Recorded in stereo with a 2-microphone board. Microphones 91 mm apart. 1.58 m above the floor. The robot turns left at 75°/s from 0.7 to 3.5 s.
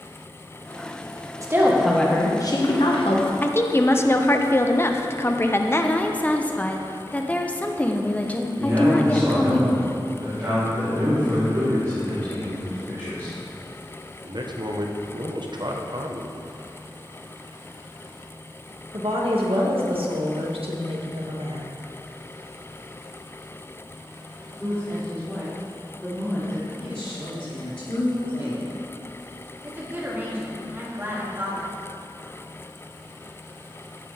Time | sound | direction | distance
1.4 | a woman speaking | 145° right | 1.5 m
3.4 | a woman speaking | 20° left (ahead or behind) | 0.8 m
5.8 | a woman speaking | 15° left (ahead or behind) | 0.8 m
8.6 | a man speaking | 35° right (ahead or behind) | 4 m
14.2 | a man speaking | 55° right (ahead or behind) | 1.2 m
18.9 | a woman speaking | 80° right | 2 m
24.6 | a woman speaking | 10° left (ahead or behind) | 4 m
26.8 | a man speaking | 90° left | 4 m
29.6 | a woman speaking | 25° right (ahead or behind) | 2.5 m